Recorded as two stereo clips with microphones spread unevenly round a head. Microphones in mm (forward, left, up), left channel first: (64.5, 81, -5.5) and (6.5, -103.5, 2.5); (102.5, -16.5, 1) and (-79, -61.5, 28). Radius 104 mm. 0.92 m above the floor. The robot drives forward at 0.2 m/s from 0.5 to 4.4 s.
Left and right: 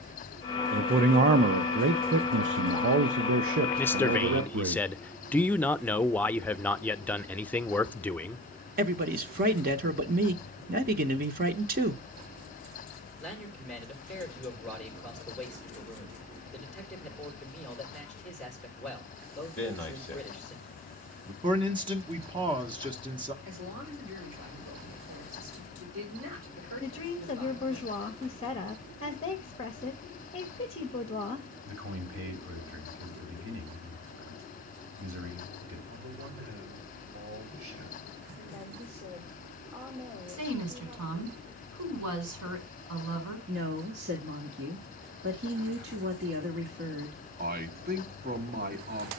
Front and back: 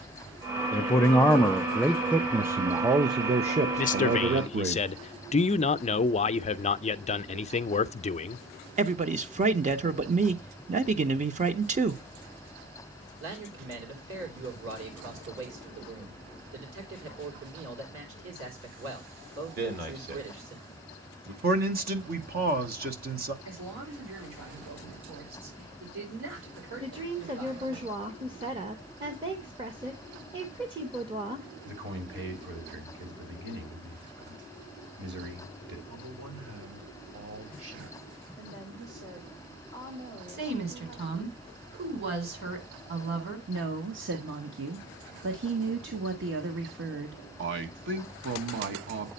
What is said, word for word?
They're putting armor of great thickness in the hulls of their ships. Mister Vane, he said, do you not know why you have not yet done anything worth doing? Everybody's frightened at her but me, and I begin to be frightened too. Lanyard commanded a fair view of Roddy across the waist of the room. The detective had ordered a meal that matched his aspect well, both were true British symptoms. For an instant, we paused just inside. As long as the German triangle tourists, it did not occur. The dreams of your bourgeois who set up, as they express it, a pretty boudoir. The coin paid for the drink is the beginning of misery, difficult one to have, all the shadow. And then he said, all married. Say, Mister Tom, who was her a lover? No, said Montague, but he knew to what the other referred. I think from my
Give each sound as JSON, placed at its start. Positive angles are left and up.
{"t": 0.7, "sound": "a man speaking", "azimuth_deg": -55, "distance_m": 0.7}
{"t": 3.8, "sound": "a man speaking", "azimuth_deg": 0, "distance_m": 0.6}
{"t": 8.8, "sound": "a man speaking", "azimuth_deg": -125, "distance_m": 0.8}
{"t": 13.2, "sound": "a man speaking", "azimuth_deg": 160, "distance_m": 3.0}
{"t": 19.6, "sound": "a man speaking", "azimuth_deg": 150, "distance_m": 1.7}
{"t": 21.4, "sound": "a man speaking", "azimuth_deg": -165, "distance_m": 1.1}
{"t": 23.4, "sound": "a man speaking", "azimuth_deg": -160, "distance_m": 5.0}
{"t": 26.8, "sound": "a woman speaking", "azimuth_deg": 125, "distance_m": 0.9}
{"t": 31.6, "sound": "a man speaking", "azimuth_deg": -140, "distance_m": 3.5}
{"t": 35.9, "sound": "a man speaking", "azimuth_deg": -165, "distance_m": 4.0}
{"t": 38.4, "sound": "a woman speaking", "azimuth_deg": 170, "distance_m": 2.5}
{"t": 40.3, "sound": "a woman speaking", "azimuth_deg": -130, "distance_m": 3.5}
{"t": 43.5, "sound": "a woman speaking", "azimuth_deg": -150, "distance_m": 1.3}
{"t": 47.4, "sound": "a man speaking", "azimuth_deg": -155, "distance_m": 1.1}